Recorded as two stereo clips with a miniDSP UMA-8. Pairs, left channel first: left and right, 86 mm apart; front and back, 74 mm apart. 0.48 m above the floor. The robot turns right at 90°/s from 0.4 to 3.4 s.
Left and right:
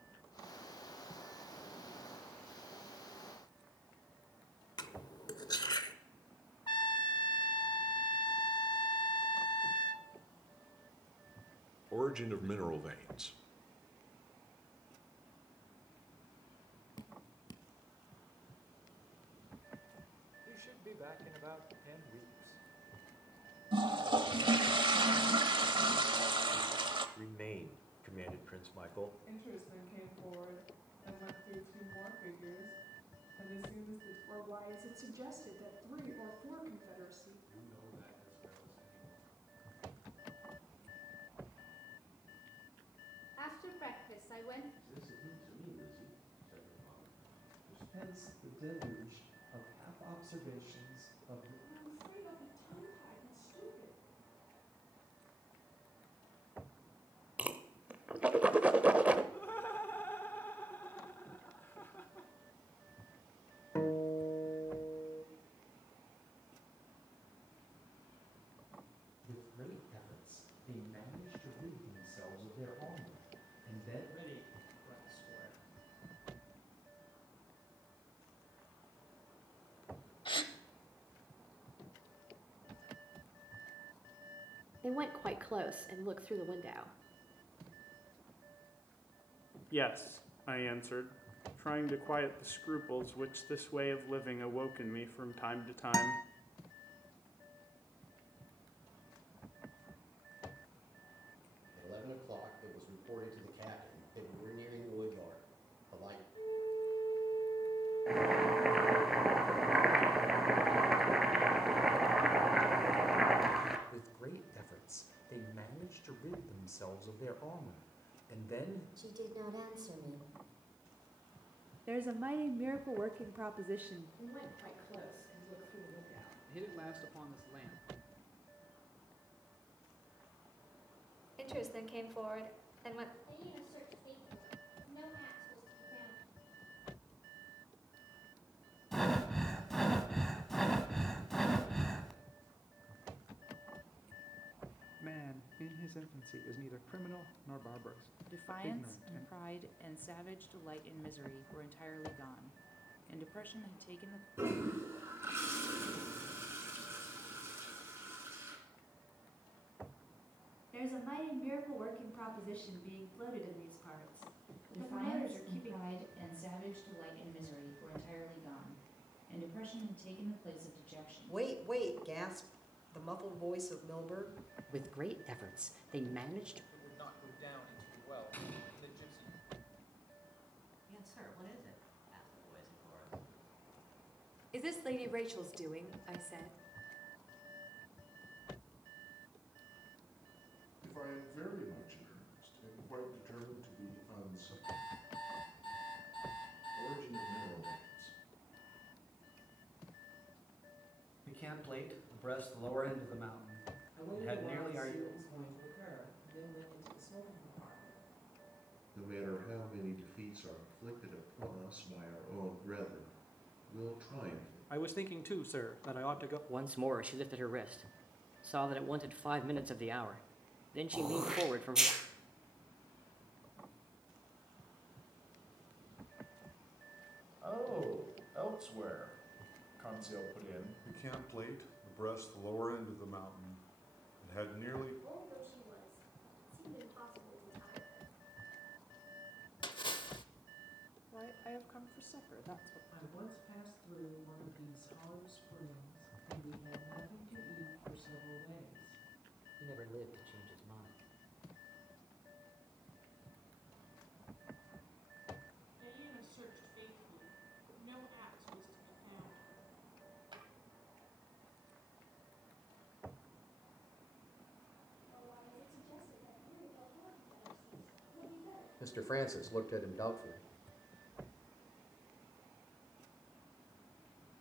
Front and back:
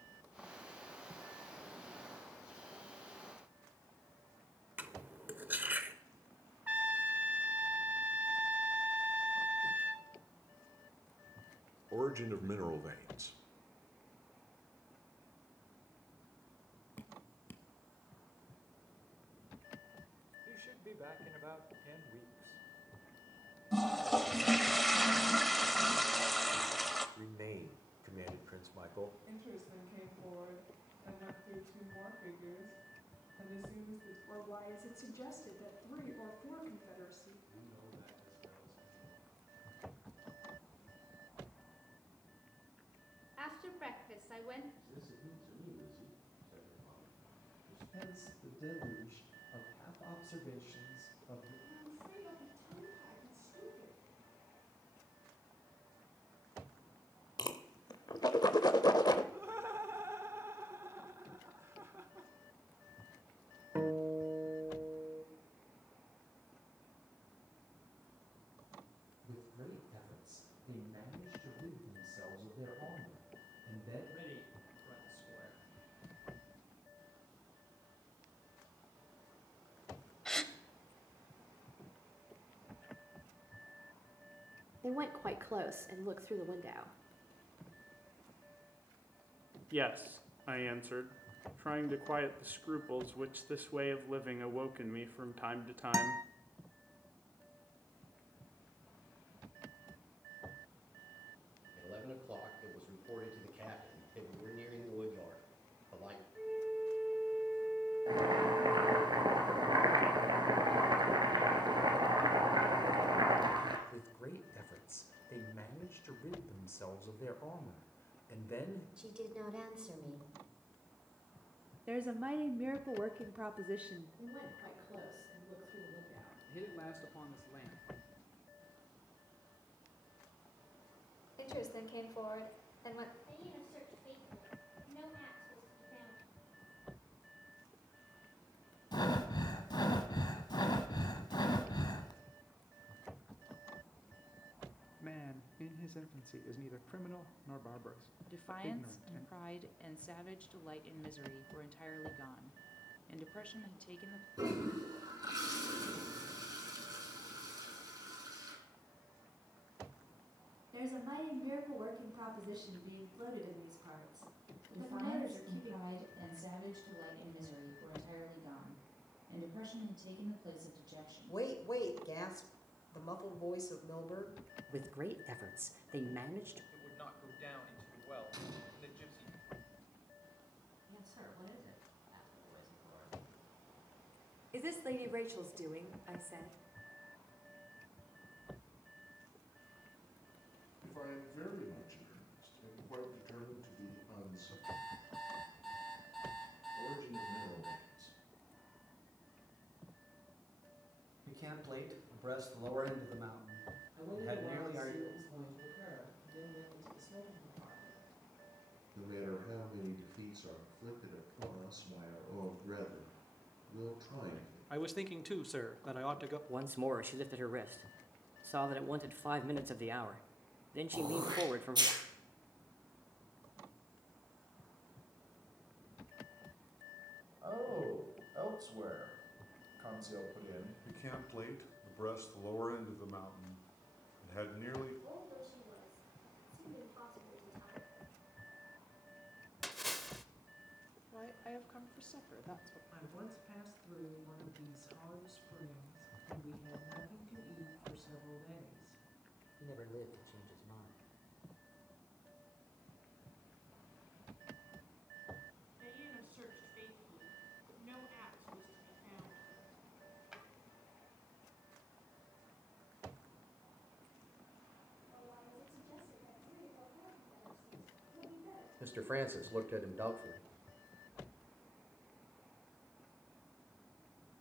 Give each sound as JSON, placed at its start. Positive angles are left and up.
{"t": 4.8, "sound": "cutlery clinking", "azimuth_deg": 120, "distance_m": 0.7}
{"t": 6.7, "sound": "a trumpet", "azimuth_deg": 110, "distance_m": 0.7}
{"t": 11.9, "sound": "a man speaking", "azimuth_deg": -170, "distance_m": 1.0}
{"t": 17.0, "sound": "dripping", "azimuth_deg": 60, "distance_m": 0.7}
{"t": 20.5, "sound": "a man speaking", "azimuth_deg": -135, "distance_m": 1.3}
{"t": 23.7, "sound": "a toilet flushing", "azimuth_deg": -90, "distance_m": 1.0}
{"t": 27.2, "sound": "a man speaking", "azimuth_deg": 165, "distance_m": 1.2}
{"t": 29.3, "sound": "a woman speaking", "azimuth_deg": 145, "distance_m": 2.5}
{"t": 34.3, "sound": "a woman speaking", "azimuth_deg": -45, "distance_m": 5.0}
{"t": 37.5, "sound": "a man speaking", "azimuth_deg": -165, "distance_m": 7.0}
{"t": 43.4, "sound": "a woman speaking", "azimuth_deg": 105, "distance_m": 1.8}
{"t": 44.8, "sound": "a man speaking", "azimuth_deg": 170, "distance_m": 5.0}
{"t": 47.9, "sound": "a man speaking", "azimuth_deg": -50, "distance_m": 2.5}
{"t": 51.6, "sound": "a woman speaking", "azimuth_deg": 135, "distance_m": 5.5}
{"t": 57.4, "sound": "a whoosh", "azimuth_deg": -15, "distance_m": 0.8}
{"t": 59.3, "sound": "laughter", "azimuth_deg": 145, "distance_m": 1.0}
{"t": 63.8, "sound": "a guitar", "azimuth_deg": 135, "distance_m": 1.5}
{"t": 69.2, "sound": "a man speaking", "azimuth_deg": 165, "distance_m": 9.0}
{"t": 74.1, "sound": "a man speaking", "azimuth_deg": 55, "distance_m": 4.5}
{"t": 80.2, "sound": "a gasp", "azimuth_deg": 85, "distance_m": 0.8}
{"t": 84.8, "sound": "a woman speaking", "azimuth_deg": -155, "distance_m": 1.0}
{"t": 89.7, "sound": "a man speaking", "azimuth_deg": 135, "distance_m": 0.9}
{"t": 95.9, "sound": "a guitar", "azimuth_deg": 140, "distance_m": 0.7}
{"t": 101.8, "sound": "a man speaking", "azimuth_deg": -110, "distance_m": 2.5}
{"t": 106.3, "sound": "a flute", "azimuth_deg": 110, "distance_m": 0.6}
{"t": 108.1, "sound": "boiling", "azimuth_deg": -175, "distance_m": 2.0}
{"t": 113.9, "sound": "a man speaking", "azimuth_deg": 45, "distance_m": 1.6}
{"t": 119.0, "sound": "a woman speaking", "azimuth_deg": -105, "distance_m": 2.5}
{"t": 121.9, "sound": "a woman speaking", "azimuth_deg": -130, "distance_m": 0.8}
{"t": 124.2, "sound": "a woman speaking", "azimuth_deg": 155, "distance_m": 7.5}
{"t": 126.5, "sound": "a man speaking", "azimuth_deg": -25, "distance_m": 0.9}
{"t": 131.4, "sound": "a woman speaking", "azimuth_deg": 0, "distance_m": 2.0}
{"t": 133.2, "sound": "a woman speaking", "azimuth_deg": 65, "distance_m": 3.0}
{"t": 138.9, "sound": "breathing", "azimuth_deg": 5, "distance_m": 1.4}
{"t": 145.0, "sound": "a man speaking", "azimuth_deg": 45, "distance_m": 0.7}
{"t": 148.3, "sound": "a woman speaking", "azimuth_deg": 55, "distance_m": 0.7}
{"t": 154.4, "sound": "a toilet flushing", "azimuth_deg": -150, "distance_m": 3.0}
{"t": 160.7, "sound": "a woman speaking", "azimuth_deg": 165, "distance_m": 4.0}
{"t": 164.7, "sound": "a woman speaking", "azimuth_deg": 165, "distance_m": 9.5}
{"t": 171.3, "sound": "a woman speaking", "azimuth_deg": 0, "distance_m": 2.0}
{"t": 174.7, "sound": "a man speaking", "azimuth_deg": -160, "distance_m": 1.1}
{"t": 176.7, "sound": "a man speaking", "azimuth_deg": 70, "distance_m": 2.0}
{"t": 178.3, "sound": "an explosion", "azimuth_deg": 160, "distance_m": 1.5}
{"t": 180.9, "sound": "a man speaking", "azimuth_deg": -175, "distance_m": 4.0}
{"t": 184.5, "sound": "a woman speaking", "azimuth_deg": -170, "distance_m": 1.4}
{"t": 190.8, "sound": "a man speaking", "azimuth_deg": 40, "distance_m": 4.0}
{"t": 194.6, "sound": "an alarm clock", "azimuth_deg": 90, "distance_m": 6.0}
{"t": 196.8, "sound": "a man speaking", "azimuth_deg": 150, "distance_m": 8.5}
{"t": 201.3, "sound": "a man speaking", "azimuth_deg": 160, "distance_m": 3.0}
{"t": 204.0, "sound": "a woman speaking", "azimuth_deg": 145, "distance_m": 7.5}
{"t": 208.9, "sound": "a man speaking", "azimuth_deg": -165, "distance_m": 8.5}
{"t": 214.7, "sound": "a man speaking", "azimuth_deg": 90, "distance_m": 0.8}
{"t": 216.5, "sound": "a man speaking", "azimuth_deg": -150, "distance_m": 0.9}
{"t": 220.9, "sound": "throat clearing", "azimuth_deg": -170, "distance_m": 2.0}
{"t": 227.4, "sound": "a man speaking", "azimuth_deg": -170, "distance_m": 2.5}
{"t": 230.8, "sound": "a man speaking", "azimuth_deg": 45, "distance_m": 1.7}
{"t": 235.0, "sound": "a woman speaking", "azimuth_deg": -150, "distance_m": 5.5}
{"t": 239.6, "sound": "a splash", "azimuth_deg": 90, "distance_m": 0.7}
{"t": 241.1, "sound": "a woman speaking", "azimuth_deg": 60, "distance_m": 1.0}
{"t": 242.9, "sound": "a woman speaking", "azimuth_deg": 95, "distance_m": 4.5}
{"t": 249.6, "sound": "a man speaking", "azimuth_deg": -25, "distance_m": 1.5}
{"t": 255.8, "sound": "a woman speaking", "azimuth_deg": -110, "distance_m": 4.0}
{"t": 260.3, "sound": "a drawer", "azimuth_deg": -95, "distance_m": 1.9}
{"t": 265.1, "sound": "a woman speaking", "azimuth_deg": 135, "distance_m": 8.0}
{"t": 268.8, "sound": "a man speaking", "azimuth_deg": 130, "distance_m": 1.6}